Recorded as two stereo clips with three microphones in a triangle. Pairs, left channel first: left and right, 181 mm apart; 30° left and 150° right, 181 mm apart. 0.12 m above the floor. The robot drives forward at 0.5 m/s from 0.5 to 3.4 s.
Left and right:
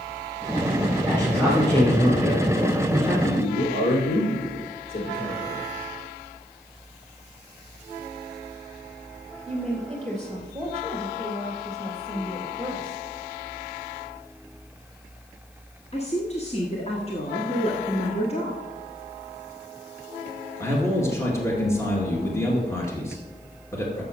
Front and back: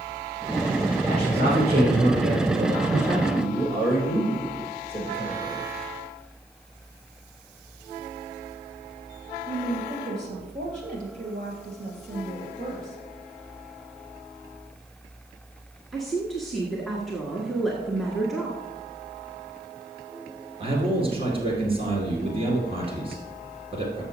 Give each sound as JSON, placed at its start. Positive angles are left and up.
{"t": 1.1, "sound": "a man speaking", "azimuth_deg": 165, "distance_m": 2.5}
{"t": 3.2, "sound": "a man speaking", "azimuth_deg": 110, "distance_m": 4.0}
{"t": 9.5, "sound": "a woman speaking", "azimuth_deg": 175, "distance_m": 3.0}
{"t": 15.9, "sound": "a woman speaking", "azimuth_deg": 120, "distance_m": 1.4}
{"t": 20.6, "sound": "a man speaking", "azimuth_deg": 160, "distance_m": 2.0}